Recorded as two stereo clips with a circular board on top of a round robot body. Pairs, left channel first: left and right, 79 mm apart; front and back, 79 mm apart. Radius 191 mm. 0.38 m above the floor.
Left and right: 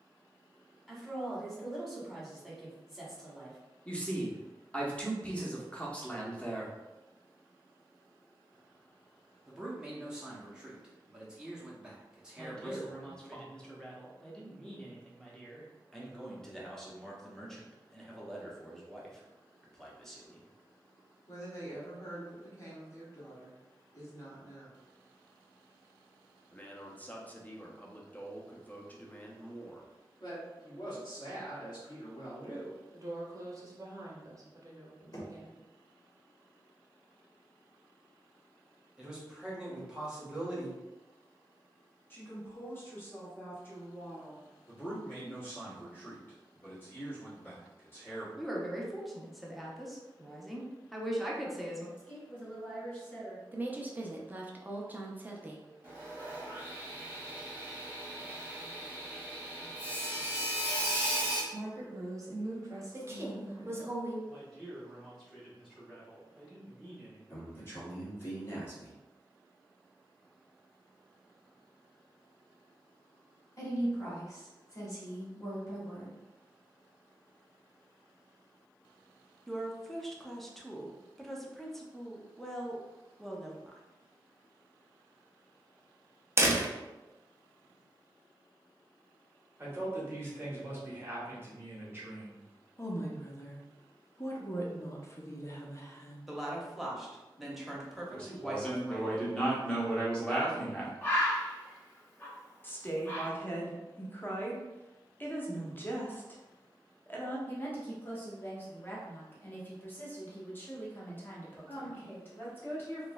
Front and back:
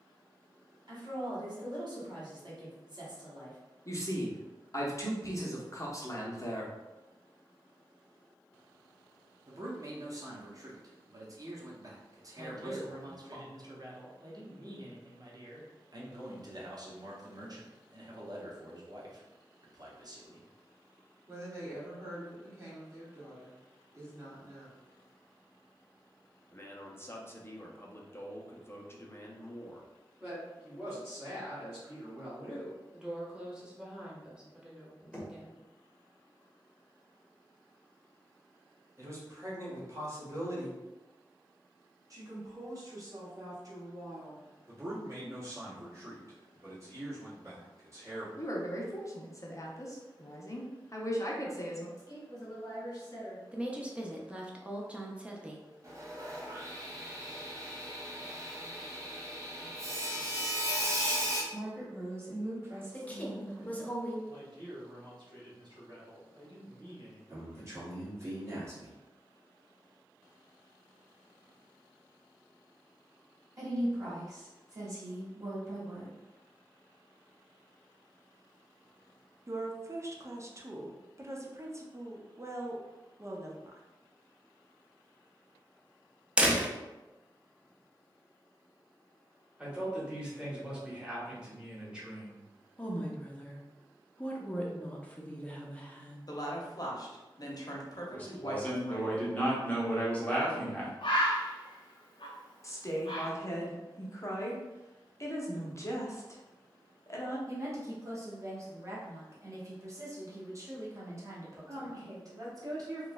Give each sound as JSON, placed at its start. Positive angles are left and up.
{"t": 0.9, "sound": "a woman speaking", "azimuth_deg": 175, "distance_m": 2.0}
{"t": 3.9, "sound": "a man speaking", "azimuth_deg": 20, "distance_m": 1.1}
{"t": 9.5, "sound": "a man speaking", "azimuth_deg": -165, "distance_m": 1.0}
{"t": 12.4, "sound": "a man speaking", "azimuth_deg": 170, "distance_m": 1.1}
{"t": 15.9, "sound": "a man speaking", "azimuth_deg": 175, "distance_m": 1.1}
{"t": 21.3, "sound": "a woman speaking", "azimuth_deg": 130, "distance_m": 1.8}
{"t": 26.5, "sound": "a man speaking", "azimuth_deg": 35, "distance_m": 0.9}
{"t": 30.2, "sound": "a man speaking", "azimuth_deg": 110, "distance_m": 1.9}
{"t": 32.9, "sound": "a woman speaking", "azimuth_deg": -105, "distance_m": 1.3}
{"t": 35.1, "sound": "knocking", "azimuth_deg": 75, "distance_m": 1.1}
{"t": 39.0, "sound": "a man speaking", "azimuth_deg": -165, "distance_m": 1.6}
{"t": 42.1, "sound": "a woman speaking", "azimuth_deg": 145, "distance_m": 1.7}
{"t": 44.7, "sound": "a man speaking", "azimuth_deg": 140, "distance_m": 1.9}
{"t": 48.4, "sound": "a woman speaking", "azimuth_deg": 0, "distance_m": 0.9}
{"t": 52.0, "sound": "a woman speaking", "azimuth_deg": 20, "distance_m": 1.5}
{"t": 53.5, "sound": "a woman speaking", "azimuth_deg": -125, "distance_m": 0.8}
{"t": 55.8, "sound": "sawing", "azimuth_deg": -150, "distance_m": 1.4}
{"t": 61.5, "sound": "a woman speaking", "azimuth_deg": -125, "distance_m": 1.2}
{"t": 62.9, "sound": "a woman speaking", "azimuth_deg": -60, "distance_m": 1.0}
{"t": 64.3, "sound": "a man speaking", "azimuth_deg": 180, "distance_m": 1.6}
{"t": 67.3, "sound": "a man speaking", "azimuth_deg": 135, "distance_m": 1.8}
{"t": 73.6, "sound": "a woman speaking", "azimuth_deg": 135, "distance_m": 1.9}
{"t": 79.5, "sound": "a woman speaking", "azimuth_deg": 175, "distance_m": 0.8}
{"t": 86.4, "sound": "a door slam", "azimuth_deg": -115, "distance_m": 0.8}
{"t": 89.6, "sound": "a man speaking", "azimuth_deg": -115, "distance_m": 1.6}
{"t": 92.8, "sound": "a woman speaking", "azimuth_deg": 65, "distance_m": 1.0}
{"t": 96.3, "sound": "a woman speaking", "azimuth_deg": 0, "distance_m": 1.1}
{"t": 98.1, "sound": "a man speaking", "azimuth_deg": 35, "distance_m": 1.5}
{"t": 101.0, "sound": "a bird", "azimuth_deg": 20, "distance_m": 0.6}
{"t": 102.6, "sound": "a woman speaking", "azimuth_deg": 35, "distance_m": 1.1}
{"t": 107.5, "sound": "a woman speaking", "azimuth_deg": 145, "distance_m": 1.0}
{"t": 111.7, "sound": "a woman speaking", "azimuth_deg": 145, "distance_m": 1.7}